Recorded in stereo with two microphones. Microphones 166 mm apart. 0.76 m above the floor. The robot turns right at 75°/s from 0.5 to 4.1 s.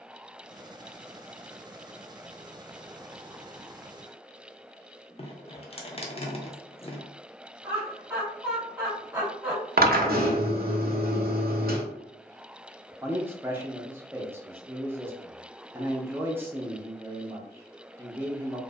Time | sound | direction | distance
5.2 | dripping | 35° left (ahead or behind) | 0.5 m
7.6 | laughter | 15° right (ahead or behind) | 1.5 m
9.8 | a drill | 65° right (ahead or behind) | 0.5 m
12.9 | a man speaking | 15° right (ahead or behind) | 0.6 m